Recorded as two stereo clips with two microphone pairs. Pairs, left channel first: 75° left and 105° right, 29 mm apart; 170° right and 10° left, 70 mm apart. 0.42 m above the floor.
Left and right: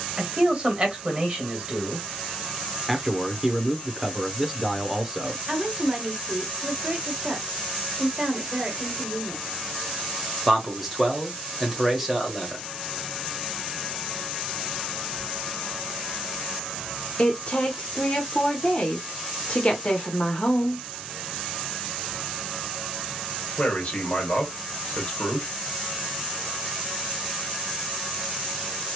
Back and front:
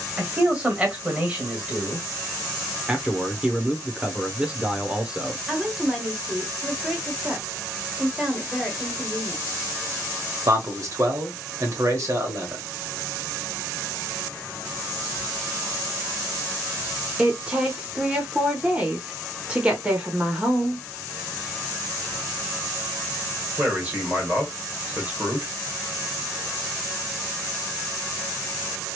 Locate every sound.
0.2 s a man speaking: 60° right, 1.8 m
2.9 s a man speaking: 45° right, 0.8 m
5.5 s a woman speaking: 70° right, 1.4 m
10.5 s a man speaking: 20° right, 1.3 m
17.2 s a woman speaking: 70° left, 1.1 m
23.6 s a man speaking: 70° left, 1.6 m